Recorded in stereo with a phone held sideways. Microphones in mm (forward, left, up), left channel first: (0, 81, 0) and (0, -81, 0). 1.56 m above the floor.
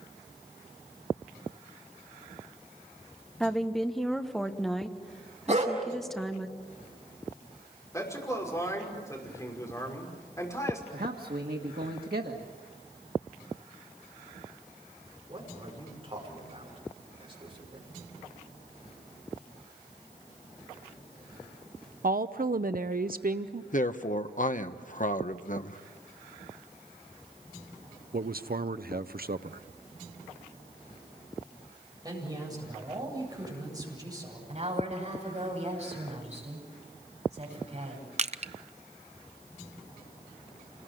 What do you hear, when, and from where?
3.4 s a woman speaking: centre (ahead or behind), 1.2 m
5.5 s a dog barking: 45° right (ahead or behind), 5.5 m
7.9 s a man speaking: 20° left (ahead or behind), 5.5 m
10.9 s a man speaking: 70° right (ahead or behind), 1.7 m
15.3 s a man speaking: 35° right (ahead or behind), 6.5 m
22.0 s a woman speaking: 60° right (ahead or behind), 0.7 m
23.7 s a man speaking: 55° left (ahead or behind), 1.0 m
28.1 s a man speaking: 65° right (ahead or behind), 0.8 m
32.0 s a man speaking: 25° right (ahead or behind), 8 m
34.5 s a woman speaking: 45° right (ahead or behind), 8 m
38.2 s crushing: 45° right (ahead or behind), 0.6 m